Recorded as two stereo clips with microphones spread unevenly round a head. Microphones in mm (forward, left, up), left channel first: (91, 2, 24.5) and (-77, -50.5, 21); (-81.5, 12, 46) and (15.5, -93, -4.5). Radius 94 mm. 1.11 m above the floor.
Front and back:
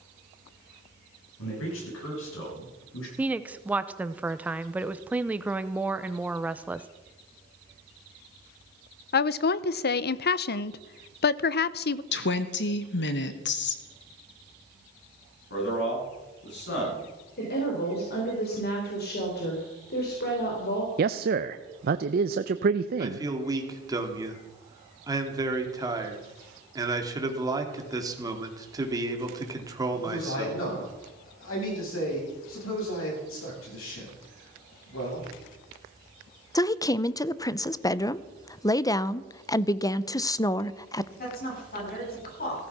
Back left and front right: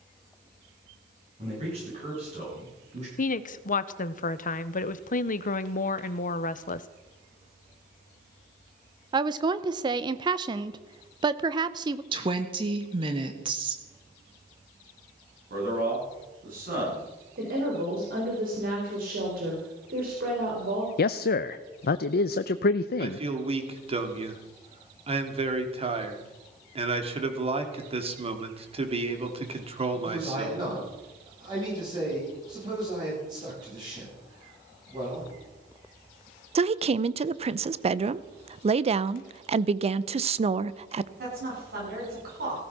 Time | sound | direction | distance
1.4 | a man speaking | 10° left | 7 m
3.2 | a woman speaking | 125° left | 0.8 m
9.1 | a woman speaking | 5° right | 0.7 m
12.1 | a woman speaking | straight ahead | 1.6 m
15.5 | a man speaking | 10° right | 9.5 m
17.4 | a woman speaking | 15° right | 4 m
21.0 | a man speaking | 155° left | 0.6 m
23.0 | a man speaking | 95° right | 2.5 m
29.9 | a man speaking | 20° left | 10 m
36.5 | a woman speaking | 50° right | 0.6 m
41.2 | a woman speaking | 20° right | 9 m